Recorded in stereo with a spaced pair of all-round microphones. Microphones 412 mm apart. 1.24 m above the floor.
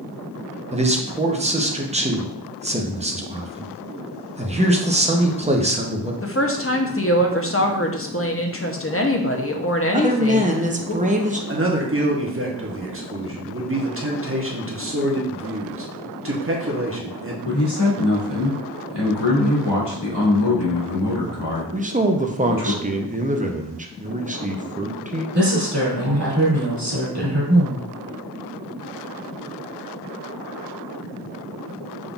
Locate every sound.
0.7 s a man speaking: 15° right (ahead or behind), 0.7 m
6.2 s a woman speaking: 35° left (ahead or behind), 0.7 m
9.9 s a woman speaking: 20° right (ahead or behind), 0.6 m
11.5 s a man speaking: 30° right (ahead or behind), 0.9 m
17.4 s a man speaking: 80° left, 1.7 m
21.7 s a man speaking: 20° right (ahead or behind), 0.5 m
25.3 s a woman speaking: 75° right (ahead or behind), 2.0 m